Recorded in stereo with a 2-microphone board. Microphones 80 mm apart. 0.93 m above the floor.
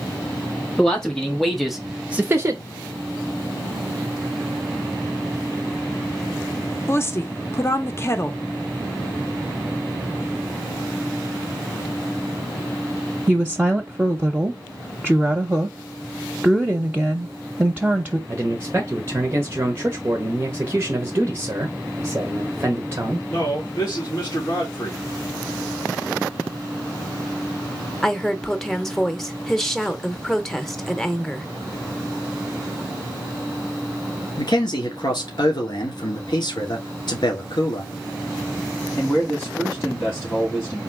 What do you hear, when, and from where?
0.8 s a man speaking: 10° left (ahead or behind), 2 m; by 2.6 s 40° right (ahead or behind), 0.7 m
6.9 s a woman speaking: 30° left (ahead or behind), 0.8 m
13.3 s a woman speaking: 20° right (ahead or behind), 0.6 m
18.3 s a man speaking: 30° right (ahead or behind), 1.1 m
23.3 s a man speaking: 35° left (ahead or behind), 2 m
28.0 s a woman speaking: 5° left (ahead or behind), 0.7 m
34.4 s a man speaking: 65° left (ahead or behind), 2.5 m
39.0 s a man speaking: 30° left (ahead or behind), 3 m